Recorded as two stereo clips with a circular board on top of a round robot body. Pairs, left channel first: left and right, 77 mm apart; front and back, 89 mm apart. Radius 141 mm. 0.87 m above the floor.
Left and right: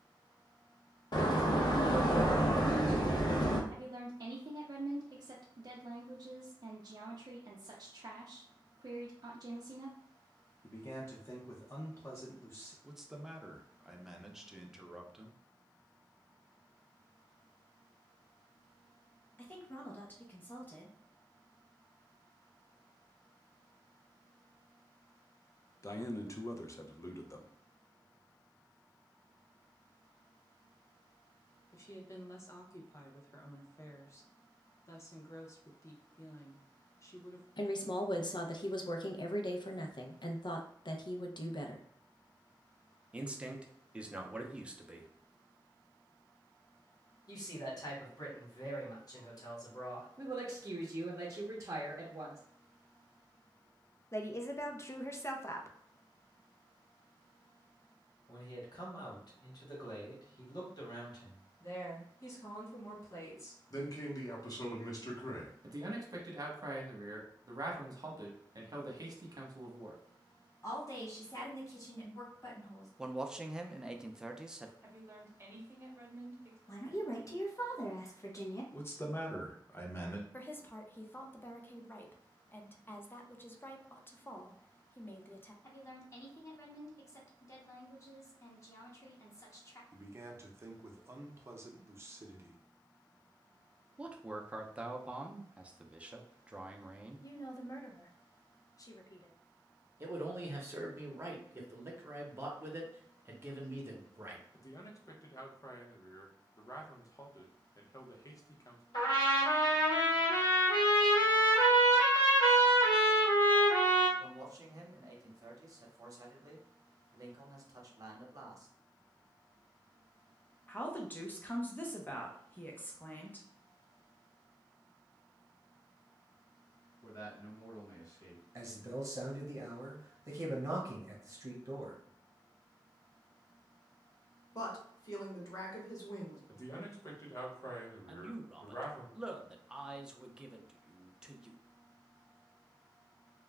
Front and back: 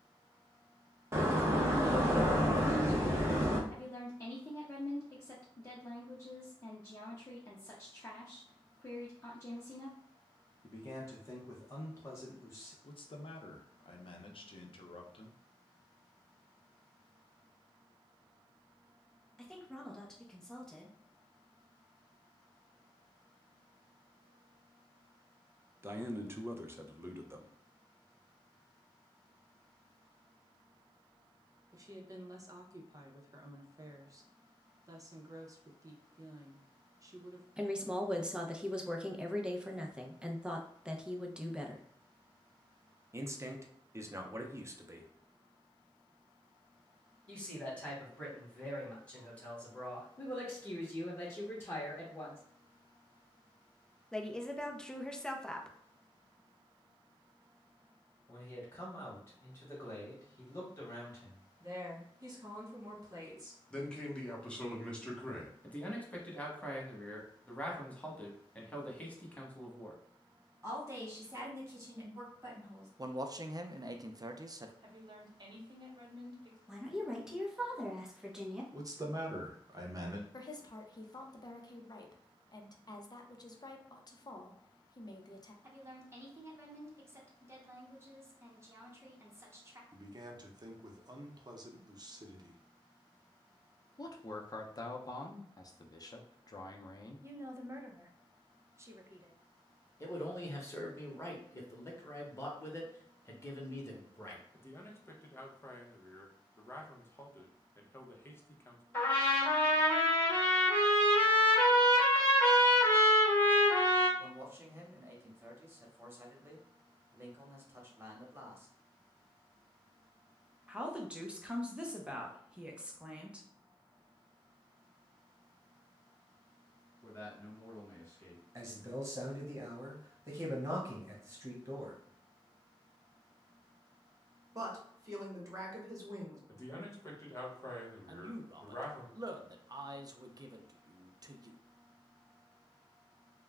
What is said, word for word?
Have you learned anything at Redmond except dead languages and geometry and such trash? Queried Aunt Jamesina. He began to think with unpleasant lucidity. What's the matter? I managed to interrupt him. I think Ronald ought to be consulted. Diane and two others have eluded them. If she had been less occupied with her own affairs, less engrossed with deep feeling, she would have... Henry Smallwood saw that he was working every day for nothing and thought that he would do better. Instinct is not what it used to be. You see that type of Briton very much in hotels abroad. We will excuse you and let you retire at once. Lady Isabel drew herself up. When he had come out into the glade, he looked around him. There, he's calling for more plates. Then came the episode of Mister Gray. At the unexpected outcry in the rear, the Ravelins halted and held a hasty council of war. All day she sat in the kitchen and worked buttonholes. One Walsingham in eighteen thirty said, "Have you learned anything at Redmond?" "Why don't you write to your father?" asked Virginia. "What's the matter?" I managed. For his part, he thought the barricade ripe, and as that which is ripe ought to fall, he made the attack. Have you learned anything at Redmond except dead languages and geometry and such trash? He began to think with unpleasant lucidity. "What work art thou upon?" asked the bishop, drawing rein. "You know the murderer," she repeated. "It would only have served me right if the liquor I bought with it had given me the right." At the unexpected outcry in the rear, the Ravelins halted and held a hasty council. When Walsingham in eighteen thirty said foresightedly, "Lincoln has touched land at last." "How the deuce comes this about?" he exclaimed. For that no mortal may escape. As the bell sounded the hour, there came a knocking at the street door. But, feeling the drag of his wings, at the unexpected outcry in the rear, and you, Robert, learn that eyes were given to you, to you.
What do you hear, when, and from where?
1.1 s a door slam: 120° left, 0.6 m
3.7 s a woman speaking: 55° right, 0.5 m
10.6 s a man speaking: 45° left, 0.7 m
12.8 s a man speaking: 5° right, 0.6 m
19.4 s a woman speaking: 75° left, 0.8 m
25.8 s a man speaking: 125° left, 0.6 m
31.7 s a woman speaking: 135° left, 0.7 m
37.6 s a woman speaking: 100° left, 0.5 m
43.1 s a man speaking: 155° right, 0.6 m
47.3 s a man speaking: 75° left, 1.5 m
50.2 s a woman speaking: 50° right, 0.8 m
54.1 s a woman speaking: 75° left, 0.6 m
58.3 s a man speaking: 60° left, 1.3 m
61.6 s a woman speaking: 130° left, 1.4 m
63.7 s a man speaking: 75° left, 1.1 m
65.6 s a man speaking: 70° right, 1.0 m
70.6 s a woman speaking: 125° left, 1.5 m
73.0 s a man speaking: 170° right, 0.5 m
74.8 s a woman speaking: 145° right, 0.8 m
76.7 s a woman speaking: 100° left, 0.7 m
78.7 s a man speaking: 140° left, 0.8 m
80.3 s a woman speaking: 30° left, 0.6 m
85.6 s a woman speaking: 125° left, 0.9 m
89.9 s a man speaking: 145° right, 0.6 m
94.0 s a man speaking: 20° right, 0.6 m
97.2 s a woman speaking: 125° left, 0.6 m
100.0 s a man speaking: 45° right, 0.9 m
104.5 s a man speaking: 55° left, 0.8 m
108.9 s a trumpet: 70° left, 1.1 m
114.2 s a man speaking: 120° right, 1.0 m
120.7 s a woman speaking: 120° left, 0.7 m
127.0 s a man speaking: 55° left, 1.6 m
128.6 s a man speaking: 130° right, 1.1 m
134.6 s a woman speaking: 130° left, 1.0 m
136.5 s a man speaking: 45° left, 1.1 m
138.1 s a man speaking: 165° right, 0.5 m